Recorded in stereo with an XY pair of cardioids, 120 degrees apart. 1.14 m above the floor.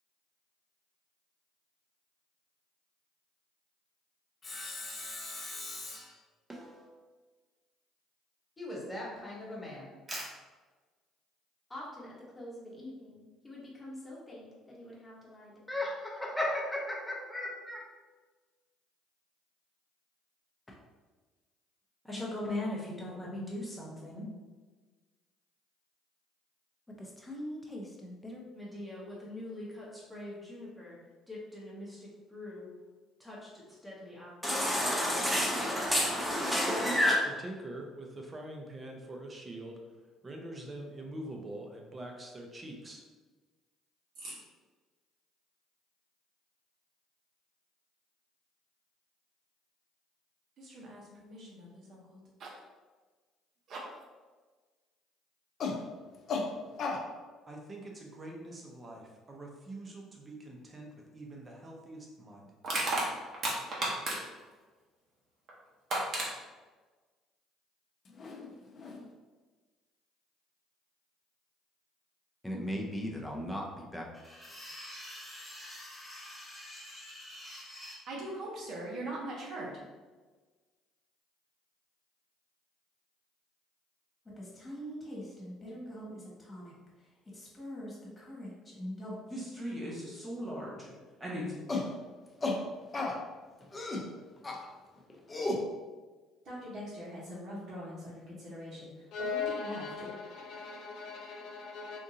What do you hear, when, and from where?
4.4 s sawing: 20° left, 1.0 m
6.5 s a snare drum: 20° right, 0.5 m
8.6 s a woman speaking: 10° left, 1.3 m
10.1 s a camera shutter: 25° right, 0.9 m
11.7 s a woman speaking: 15° left, 1.1 m
15.7 s laughter: straight ahead, 0.7 m
20.7 s a drawer: 10° left, 0.6 m
22.1 s a woman speaking: 10° right, 1.1 m
26.9 s a woman speaking: 5° left, 0.6 m
28.5 s a woman speaking: 5° right, 0.8 m
34.4 s a baby crying: 10° right, 0.7 m
37.2 s a man speaking: 25° right, 0.6 m
44.1 s a crack: 70° right, 1.2 m
50.6 s a woman speaking: 55° right, 0.9 m
52.4 s a zipper: 55° right, 0.5 m
55.6 s a shout: 50° left, 0.7 m
57.5 s a man speaking: 30° right, 0.7 m
62.6 s crushing: 50° right, 0.9 m
68.0 s a whoosh: 35° left, 0.5 m
72.4 s a man speaking: straight ahead, 0.5 m
74.1 s cutlery clinking: 5° right, 0.8 m
78.1 s a woman speaking: 60° right, 0.9 m
84.2 s a woman speaking: 15° left, 1.5 m
89.3 s a woman speaking: 25° right, 1.2 m
91.7 s a shout: 20° left, 0.6 m
96.5 s a woman speaking: 65° right, 1.2 m
99.1 s a violin: 65° left, 0.6 m